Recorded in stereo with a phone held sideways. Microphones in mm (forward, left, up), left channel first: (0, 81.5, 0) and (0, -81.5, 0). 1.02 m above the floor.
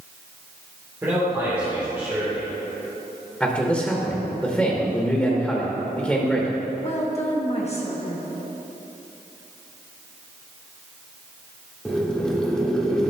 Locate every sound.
1.0 s a man speaking: 15° right (ahead or behind), 3 m
3.4 s a man speaking: 10° left (ahead or behind), 1.3 m
6.8 s a woman speaking: 40° left (ahead or behind), 1.2 m
11.8 s boiling: 5° left (ahead or behind), 1.1 m